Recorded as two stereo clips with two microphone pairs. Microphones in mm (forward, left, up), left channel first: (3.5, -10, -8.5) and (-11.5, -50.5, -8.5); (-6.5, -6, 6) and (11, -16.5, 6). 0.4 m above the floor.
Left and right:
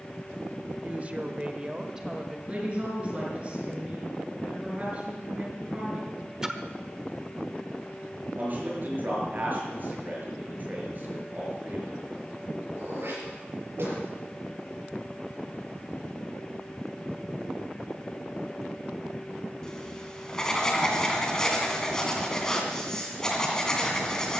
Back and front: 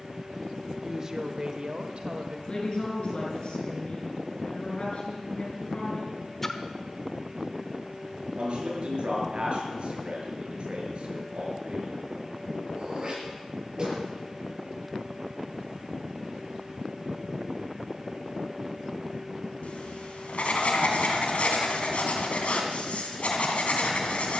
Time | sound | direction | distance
0.8 | a woman speaking | 90° right | 1.1 m
2.5 | a woman speaking | 170° right | 6.5 m
6.4 | a splash | 165° right | 1.1 m
8.4 | a man speaking | 65° right | 5.5 m
12.8 | throat clearing | 80° right | 7 m
19.6 | writing | 145° left | 3 m